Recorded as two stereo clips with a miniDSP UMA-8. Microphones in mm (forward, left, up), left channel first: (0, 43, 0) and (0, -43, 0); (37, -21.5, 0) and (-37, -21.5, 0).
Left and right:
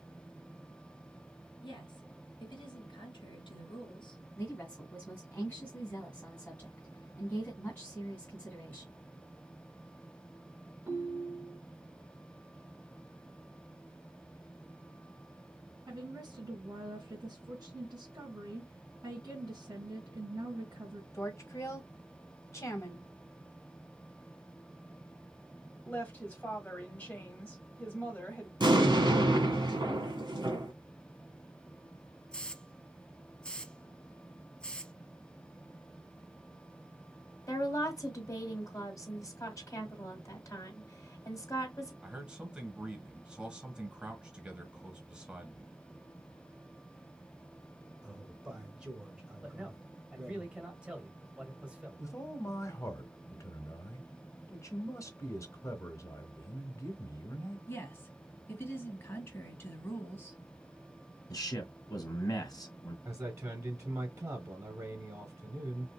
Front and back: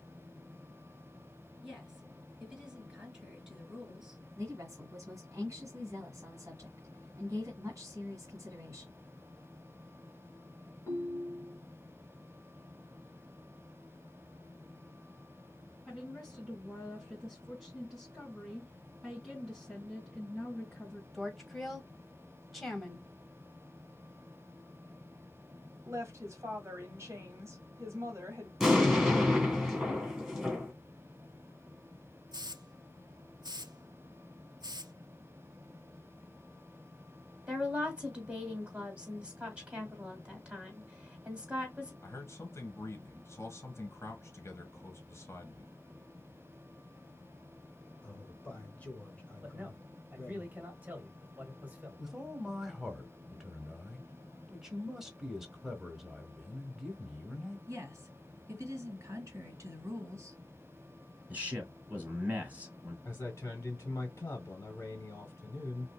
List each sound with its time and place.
1.6 s a woman speaking: 105° left, 2.5 m
4.4 s a woman speaking: 155° left, 1.7 m
10.9 s a ringtone: 45° right, 1.3 m
15.9 s a woman speaking: 90° right, 2 m
21.1 s a woman speaking: 90° left, 1.6 m
25.9 s a woman speaking: 150° left, 1.6 m
28.6 s an explosion: 90° right, 1.8 m
32.3 s a hiss: 170° left, 0.5 m
37.5 s a woman speaking: 110° left, 1.9 m
42.0 s a man speaking: 15° right, 1.5 m
48.0 s a man speaking: 20° right, 1.1 m
49.4 s a man speaking: 150° right, 1.5 m
52.0 s a man speaking: 100° left, 1.2 m
57.7 s a woman speaking: 145° left, 2.5 m
61.3 s a man speaking: 120° left, 1.8 m
63.0 s a man speaking: 45° right, 1.8 m